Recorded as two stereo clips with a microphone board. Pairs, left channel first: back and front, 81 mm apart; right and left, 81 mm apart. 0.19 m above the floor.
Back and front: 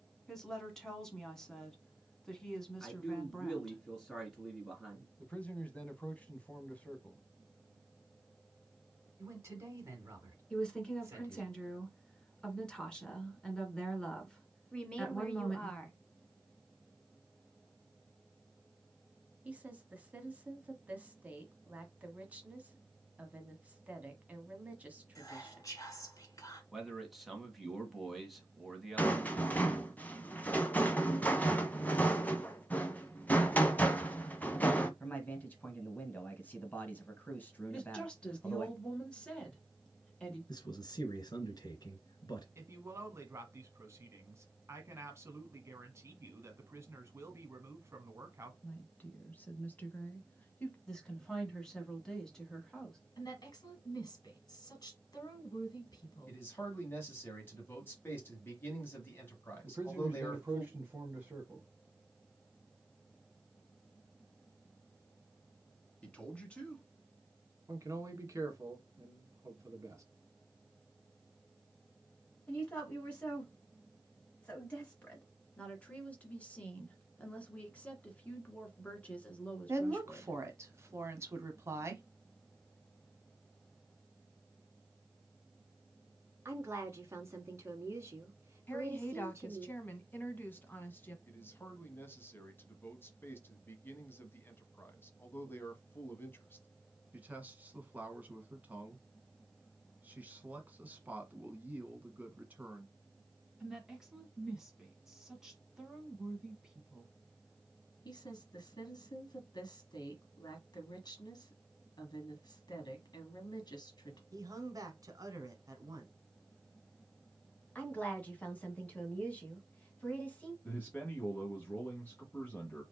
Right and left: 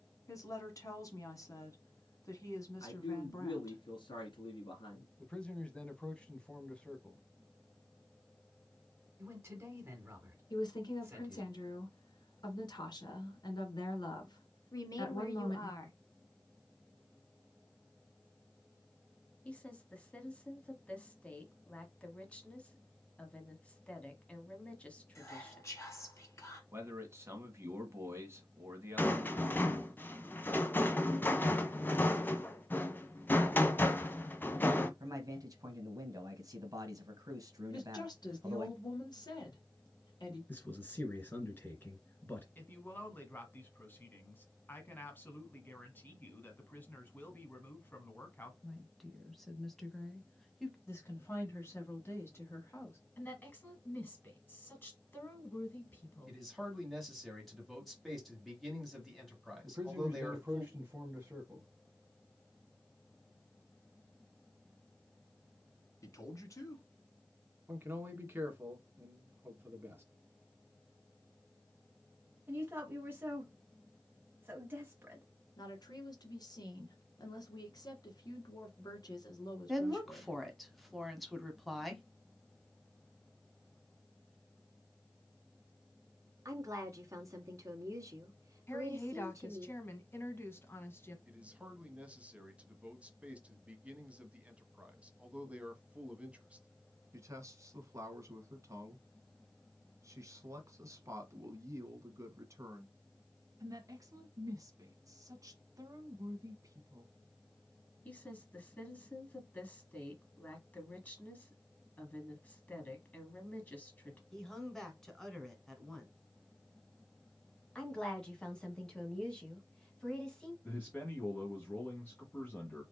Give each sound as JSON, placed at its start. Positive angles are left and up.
{"t": 0.3, "sound": "a woman speaking", "azimuth_deg": -100, "distance_m": 1.5}
{"t": 2.8, "sound": "a man speaking", "azimuth_deg": -90, "distance_m": 2.0}
{"t": 5.2, "sound": "a man speaking", "azimuth_deg": -140, "distance_m": 1.0}
{"t": 9.2, "sound": "a man speaking", "azimuth_deg": 45, "distance_m": 2.0}
{"t": 10.5, "sound": "a woman speaking", "azimuth_deg": -100, "distance_m": 1.9}
{"t": 14.7, "sound": "a woman speaking", "azimuth_deg": -105, "distance_m": 1.4}
{"t": 19.4, "sound": "a woman speaking", "azimuth_deg": -40, "distance_m": 1.2}
{"t": 25.1, "sound": "whispering", "azimuth_deg": -135, "distance_m": 2.0}
{"t": 26.7, "sound": "a man speaking", "azimuth_deg": 90, "distance_m": 1.6}
{"t": 29.0, "sound": "a rattle", "azimuth_deg": -130, "distance_m": 0.8}
{"t": 35.0, "sound": "a man speaking", "azimuth_deg": 115, "distance_m": 1.8}
{"t": 37.7, "sound": "a woman speaking", "azimuth_deg": -105, "distance_m": 2.0}
{"t": 40.5, "sound": "a man speaking", "azimuth_deg": -150, "distance_m": 2.5}
{"t": 42.5, "sound": "a woman speaking", "azimuth_deg": -35, "distance_m": 1.5}
{"t": 48.6, "sound": "a woman speaking", "azimuth_deg": -170, "distance_m": 1.2}
{"t": 50.9, "sound": "a woman speaking", "azimuth_deg": -100, "distance_m": 1.6}
{"t": 53.2, "sound": "a woman speaking", "azimuth_deg": -150, "distance_m": 2.5}
{"t": 56.3, "sound": "a man speaking", "azimuth_deg": -175, "distance_m": 1.7}
{"t": 59.6, "sound": "a man speaking", "azimuth_deg": 50, "distance_m": 1.5}
{"t": 66.0, "sound": "a man speaking", "azimuth_deg": -110, "distance_m": 1.6}
{"t": 67.7, "sound": "a man speaking", "azimuth_deg": 35, "distance_m": 1.6}
{"t": 72.5, "sound": "a woman speaking", "azimuth_deg": 125, "distance_m": 1.2}
{"t": 75.6, "sound": "a woman speaking", "azimuth_deg": -110, "distance_m": 1.8}
{"t": 79.7, "sound": "a woman speaking", "azimuth_deg": 0, "distance_m": 1.2}
{"t": 86.5, "sound": "a woman speaking", "azimuth_deg": 50, "distance_m": 1.6}
{"t": 88.7, "sound": "a woman speaking", "azimuth_deg": -130, "distance_m": 1.3}
{"t": 91.3, "sound": "a man speaking", "azimuth_deg": 150, "distance_m": 1.1}
{"t": 97.1, "sound": "a man speaking", "azimuth_deg": 60, "distance_m": 1.4}
{"t": 103.6, "sound": "a woman speaking", "azimuth_deg": 80, "distance_m": 1.3}
{"t": 108.0, "sound": "a woman speaking", "azimuth_deg": -155, "distance_m": 2.5}
{"t": 114.3, "sound": "a man speaking", "azimuth_deg": -5, "distance_m": 1.4}
{"t": 117.8, "sound": "a woman speaking", "azimuth_deg": -150, "distance_m": 1.5}
{"t": 120.6, "sound": "a man speaking", "azimuth_deg": -135, "distance_m": 1.8}